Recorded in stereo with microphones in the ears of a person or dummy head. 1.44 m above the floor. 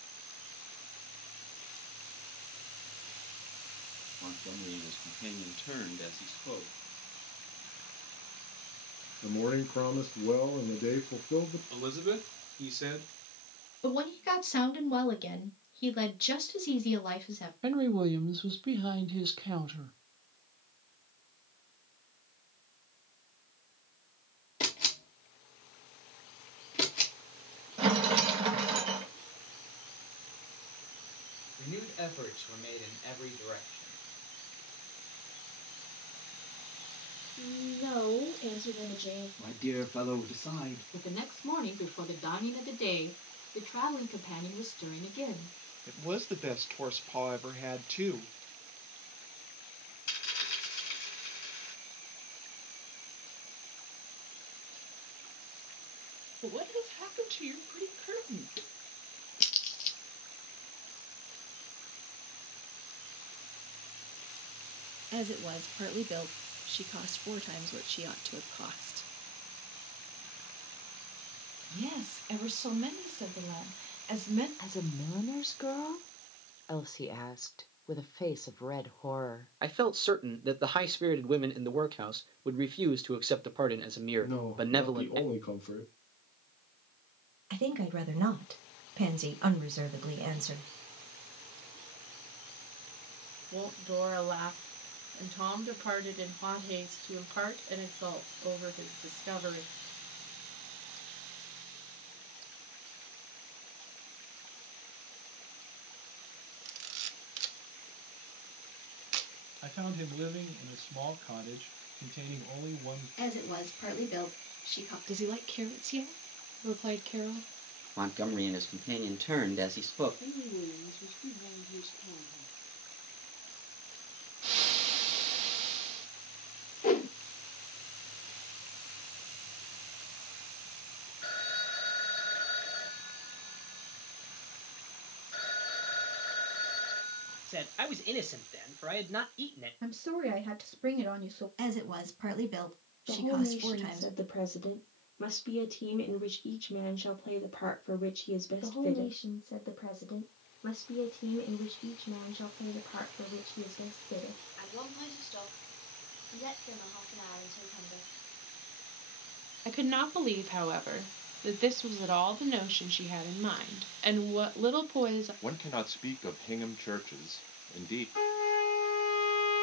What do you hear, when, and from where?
4.2 s a man speaking: 55° right (ahead or behind), 1.4 m; by 6.7 s 65° left (ahead or behind), 1.7 m
9.2 s a man speaking: 70° left (ahead or behind), 0.9 m
11.7 s a man speaking: 80° right, 1.4 m
13.8 s a woman speaking: 50° left (ahead or behind), 1.7 m
17.6 s a woman speaking: 20° right (ahead or behind), 0.6 m
24.6 s a camera shutter: 40° left (ahead or behind), 2 m
27.8 s a rattle: 35° right (ahead or behind), 1.5 m
31.6 s a man speaking: 65° left (ahead or behind), 3.5 m
37.4 s a woman speaking: 60° left (ahead or behind), 3 m
39.4 s a man speaking: 10° left (ahead or behind), 1.6 m
40.9 s a woman speaking: 60° left (ahead or behind), 3.5 m
45.9 s a man speaking: 15° right (ahead or behind), 1.0 m
50.1 s a dropped coin: 70° left (ahead or behind), 3.5 m
56.4 s a woman speaking: 40° right (ahead or behind), 1.2 m
58.6 s a crack: 45° left (ahead or behind), 0.9 m
65.1 s a woman speaking: 40° right (ahead or behind), 0.7 m
71.7 s a woman speaking: 45° right (ahead or behind), 2.0 m
74.6 s a woman speaking: 15° left (ahead or behind), 0.6 m
79.6 s a man speaking: 20° right (ahead or behind), 0.5 m
84.2 s a man speaking: 75° left (ahead or behind), 2.5 m
87.5 s a woman speaking: 70° right (ahead or behind), 1.1 m
93.5 s a woman speaking: 70° right (ahead or behind), 1.0 m
106.7 s a camera shutter: 70° right (ahead or behind), 0.9 m
109.6 s a man speaking: 60° right (ahead or behind), 1.0 m
113.2 s a woman speaking: 55° left (ahead or behind), 2.5 m
115.1 s a woman speaking: 40° right (ahead or behind), 1.3 m
118.0 s a man speaking: 25° right (ahead or behind), 1.1 m
120.2 s a woman speaking: 65° left (ahead or behind), 3 m
124.4 s frying: 40° right (ahead or behind), 0.6 m
126.8 s a whoosh: 40° left (ahead or behind), 0.5 m
131.2 s a phone ringing: 70° left (ahead or behind), 1.9 m
137.5 s a man speaking: 20° right (ahead or behind), 1.0 m
139.8 s a woman speaking: 55° right (ahead or behind), 1.1 m
141.6 s a woman speaking: 60° right (ahead or behind), 1.2 m
143.1 s a woman speaking: 75° left (ahead or behind), 3 m
148.6 s a woman speaking: 70° left (ahead or behind), 1.0 m
154.6 s a woman speaking: 55° left (ahead or behind), 3 m
159.7 s a woman speaking: 45° right (ahead or behind), 0.9 m
165.4 s a man speaking: 20° left (ahead or behind), 0.8 m
168.2 s a trumpet: 65° left (ahead or behind), 3 m